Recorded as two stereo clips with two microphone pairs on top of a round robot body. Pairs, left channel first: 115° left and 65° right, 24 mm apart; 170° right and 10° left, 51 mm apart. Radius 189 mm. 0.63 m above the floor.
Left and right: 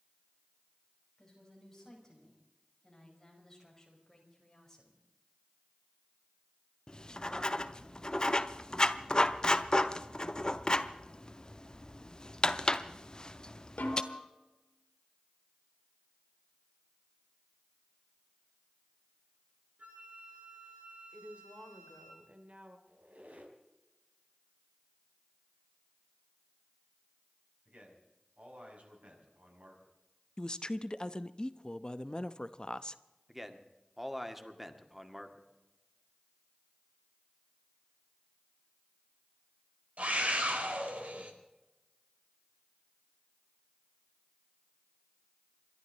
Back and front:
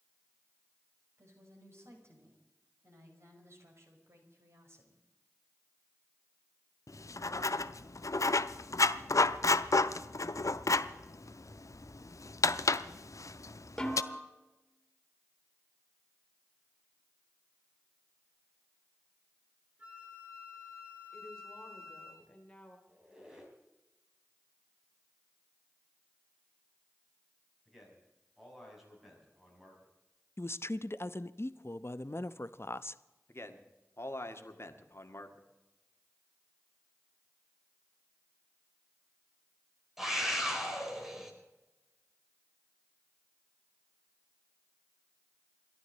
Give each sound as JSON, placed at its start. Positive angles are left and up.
{"t": 1.2, "sound": "a woman speaking", "azimuth_deg": 45, "distance_m": 6.5}
{"t": 6.9, "sound": "writing", "azimuth_deg": 175, "distance_m": 0.6}
{"t": 13.8, "sound": "a snare drum", "azimuth_deg": 115, "distance_m": 2.5}
{"t": 19.8, "sound": "a flute", "azimuth_deg": -55, "distance_m": 7.5}
{"t": 21.1, "sound": "a woman speaking", "azimuth_deg": -100, "distance_m": 3.0}
{"t": 22.9, "sound": "a squeak", "azimuth_deg": -65, "distance_m": 4.0}
{"t": 27.6, "sound": "a man speaking", "azimuth_deg": -75, "distance_m": 6.5}
{"t": 30.4, "sound": "a woman speaking", "azimuth_deg": 175, "distance_m": 0.9}
{"t": 33.3, "sound": "a man speaking", "azimuth_deg": -140, "distance_m": 2.0}
{"t": 40.0, "sound": "a scream", "azimuth_deg": -75, "distance_m": 4.5}